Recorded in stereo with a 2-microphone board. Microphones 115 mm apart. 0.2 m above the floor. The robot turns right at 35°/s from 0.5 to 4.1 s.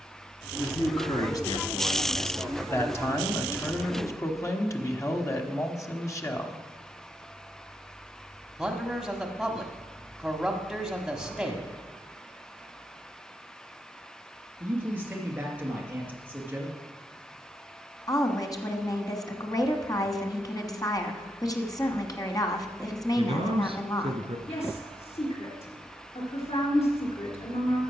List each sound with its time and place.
0.6 s a man speaking: 95° left, 1.3 m; by 2.5 s 160° left, 1.3 m
2.6 s a man speaking: 20° left (ahead or behind), 1.1 m; by 6.6 s 25° left (ahead or behind), 1.1 m
8.6 s a man speaking: 5° right (ahead or behind), 1.2 m
14.6 s a man speaking: 15° right (ahead or behind), 2.5 m
18.1 s a woman speaking: 35° left (ahead or behind), 1.4 m
23.2 s a man speaking: 55° right (ahead or behind), 1.7 m
24.5 s a woman speaking: 65° left (ahead or behind), 3.5 m